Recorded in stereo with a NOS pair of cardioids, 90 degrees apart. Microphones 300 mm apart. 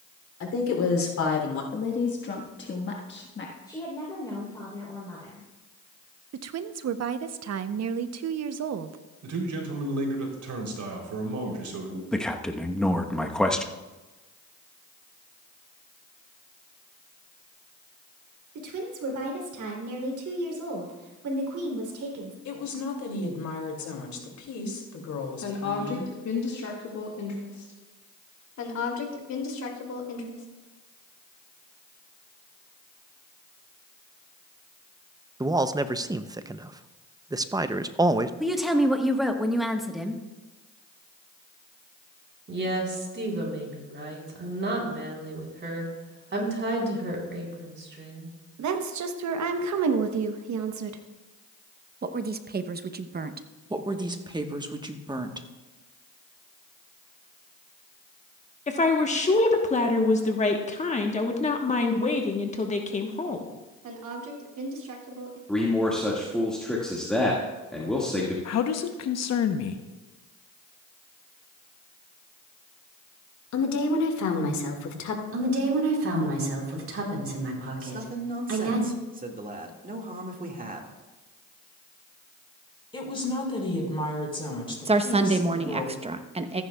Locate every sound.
0.4 s a woman speaking: 60° left, 3 m
1.7 s a woman speaking: 35° left, 1.5 m
3.7 s a woman speaking: 15° left, 3.5 m
6.3 s a woman speaking: 55° right, 0.8 m
9.2 s a man speaking: 65° right, 3.5 m
12.1 s a man speaking: straight ahead, 1.1 m
18.6 s a woman speaking: 65° right, 3 m
22.4 s a woman speaking: 65° left, 2.5 m
25.4 s a woman speaking: 60° left, 2 m
28.6 s a woman speaking: 60° left, 3 m
35.4 s a man speaking: 10° right, 0.6 m
38.4 s a woman speaking: straight ahead, 1.3 m
42.5 s a woman speaking: 35° right, 4 m
48.6 s a woman speaking: 60° right, 1.1 m
52.0 s a woman speaking: 30° right, 0.8 m
53.7 s a woman speaking: 15° right, 1.2 m
58.7 s a woman speaking: 25° left, 1.2 m
63.8 s a woman speaking: 70° right, 2.5 m
65.5 s a man speaking: straight ahead, 1.8 m
68.5 s a man speaking: 55° left, 0.9 m
73.5 s a woman speaking: 65° left, 1.9 m
75.3 s a woman speaking: 45° right, 4 m
77.8 s a man speaking: 25° right, 1.9 m
82.9 s a woman speaking: 15° left, 4.5 m
84.8 s a woman speaking: 20° right, 0.9 m